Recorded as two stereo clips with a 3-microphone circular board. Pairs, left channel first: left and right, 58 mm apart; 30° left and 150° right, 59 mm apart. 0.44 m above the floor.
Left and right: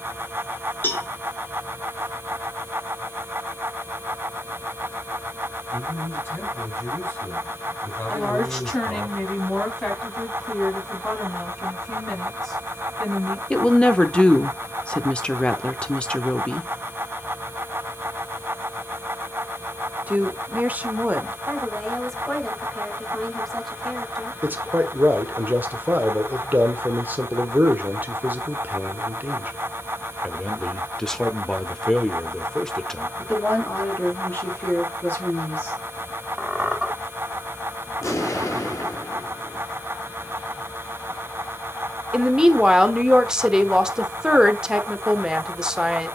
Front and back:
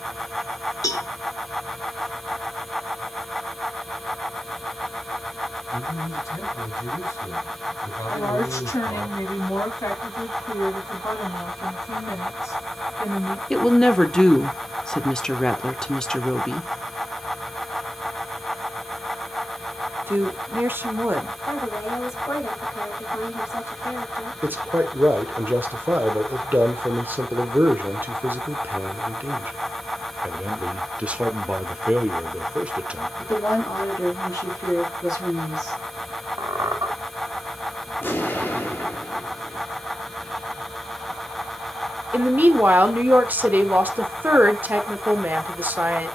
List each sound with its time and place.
0.8 s a cowbell: 35° left, 1.4 m
5.7 s a man speaking: 40° left, 4 m
8.1 s a woman speaking: 10° left, 2.5 m
13.5 s a woman speaking: 80° left, 0.7 m
20.1 s a woman speaking: 135° right, 0.9 m
21.5 s a woman speaking: 5° left, 2 m
24.4 s a man speaking: 120° right, 1.4 m
30.2 s a man speaking: 165° left, 0.9 m
33.2 s a woman speaking: 35° left, 4 m
36.4 s a squeak: 165° right, 1.6 m
38.0 s an explosion: 75° left, 2.0 m
42.1 s a woman speaking: 155° right, 1.0 m